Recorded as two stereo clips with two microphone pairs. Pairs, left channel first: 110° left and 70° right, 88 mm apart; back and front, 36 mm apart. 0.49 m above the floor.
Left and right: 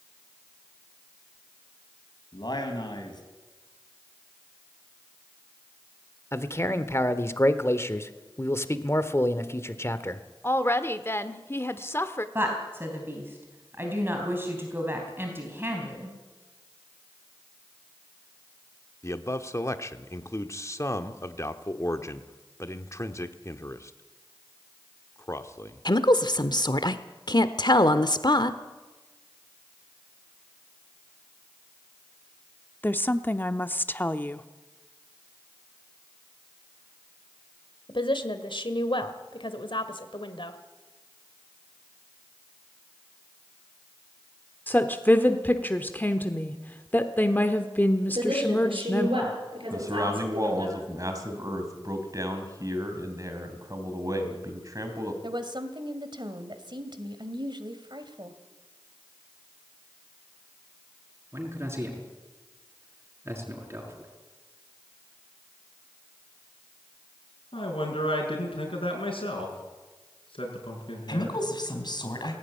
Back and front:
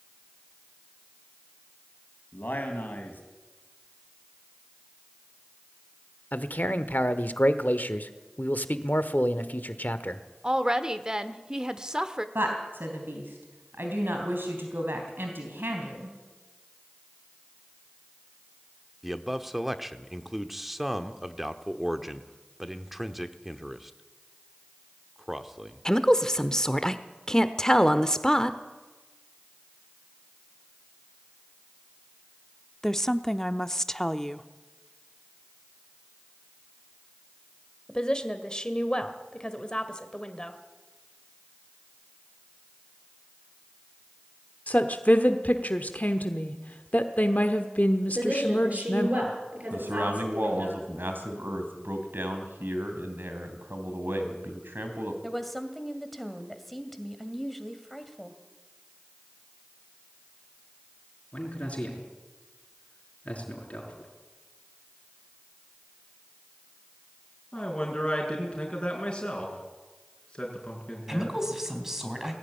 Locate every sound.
2.3 s a man speaking: 145° left, 4 m
6.3 s a man speaking: 165° left, 1.3 m
10.4 s a woman speaking: 60° left, 1.1 m
12.3 s a woman speaking: 5° right, 3.5 m
19.0 s a man speaking: 80° left, 1.1 m
25.9 s a woman speaking: 110° left, 1.0 m
32.8 s a woman speaking: 120° left, 0.7 m
37.9 s a woman speaking: 110° left, 1.8 m
44.7 s a woman speaking: 175° left, 1.1 m
48.1 s a woman speaking: 50° right, 7.5 m
49.7 s a man speaking: 20° right, 3 m
55.2 s a woman speaking: 95° right, 2 m
61.3 s a man speaking: 130° right, 5.5 m
67.5 s a man speaking: 110° left, 6 m
71.1 s a woman speaking: 75° left, 4 m